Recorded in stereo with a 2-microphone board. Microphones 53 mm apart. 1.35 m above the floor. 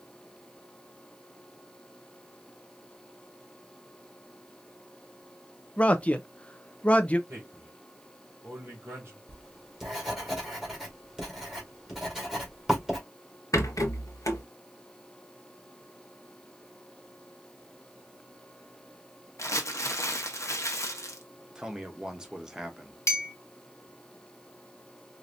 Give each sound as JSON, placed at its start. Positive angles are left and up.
{"t": 5.8, "sound": "a man speaking", "side_deg": 20, "distance_m": 0.5}
{"t": 7.3, "sound": "a man speaking", "side_deg": -50, "distance_m": 2.0}
{"t": 9.3, "sound": "writing", "side_deg": -5, "distance_m": 2.5}
{"t": 13.5, "sound": "a rattle", "side_deg": 80, "distance_m": 1.2}
{"t": 19.4, "sound": "crumpling", "side_deg": 65, "distance_m": 1.1}
{"t": 21.6, "sound": "a man speaking", "side_deg": -15, "distance_m": 1.0}
{"t": 23.1, "sound": "a clink", "side_deg": 65, "distance_m": 0.9}